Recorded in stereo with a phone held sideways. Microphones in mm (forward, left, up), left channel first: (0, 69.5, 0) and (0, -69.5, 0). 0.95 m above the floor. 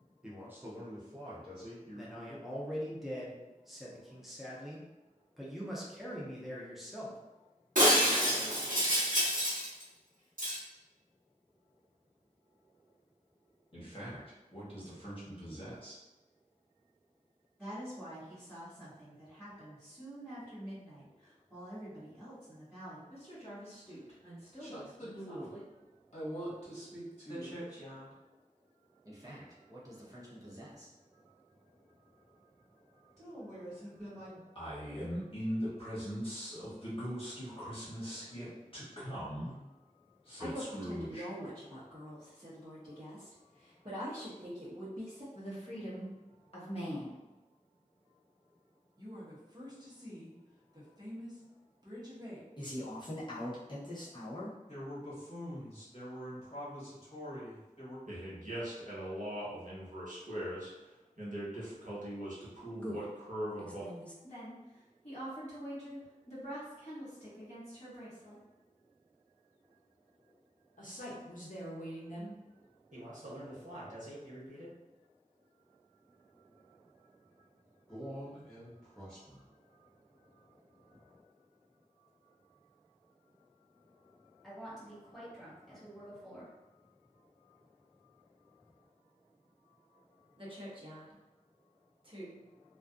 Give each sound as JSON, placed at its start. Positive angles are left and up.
{"t": 0.2, "sound": "a man speaking", "side_deg": -5, "distance_m": 0.6}
{"t": 1.9, "sound": "a man speaking", "side_deg": 0, "distance_m": 0.5}
{"t": 7.8, "sound": "breaking glass", "side_deg": -70, "distance_m": 1.1}
{"t": 13.7, "sound": "a man speaking", "side_deg": 40, "distance_m": 1.0}
{"t": 17.6, "sound": "a woman speaking", "side_deg": -10, "distance_m": 1.5}
{"t": 23.1, "sound": "a woman speaking", "side_deg": 45, "distance_m": 1.5}
{"t": 24.6, "sound": "a woman speaking", "side_deg": 55, "distance_m": 1.4}
{"t": 27.3, "sound": "a woman speaking", "side_deg": 25, "distance_m": 1.0}
{"t": 29.1, "sound": "a man speaking", "side_deg": -25, "distance_m": 0.7}
{"t": 33.2, "sound": "a woman speaking", "side_deg": 0, "distance_m": 1.5}
{"t": 34.5, "sound": "a man speaking", "side_deg": 40, "distance_m": 1.0}
{"t": 40.4, "sound": "a woman speaking", "side_deg": -30, "distance_m": 0.7}
{"t": 45.4, "sound": "a woman speaking", "side_deg": 45, "distance_m": 1.0}
{"t": 49.0, "sound": "a woman speaking", "side_deg": -30, "distance_m": 0.8}
{"t": 52.6, "sound": "a man speaking", "side_deg": 35, "distance_m": 0.8}
{"t": 54.7, "sound": "a man speaking", "side_deg": 50, "distance_m": 1.4}
{"t": 58.1, "sound": "a man speaking", "side_deg": -70, "distance_m": 1.1}
{"t": 62.8, "sound": "a woman speaking", "side_deg": 10, "distance_m": 0.6}
{"t": 64.2, "sound": "a woman speaking", "side_deg": 55, "distance_m": 1.4}
{"t": 70.8, "sound": "a woman speaking", "side_deg": 70, "distance_m": 0.6}
{"t": 72.9, "sound": "a man speaking", "side_deg": -65, "distance_m": 0.9}
{"t": 77.9, "sound": "a man speaking", "side_deg": 5, "distance_m": 1.3}
{"t": 84.4, "sound": "a woman speaking", "side_deg": 0, "distance_m": 1.1}
{"t": 90.4, "sound": "a woman speaking", "side_deg": -40, "distance_m": 0.7}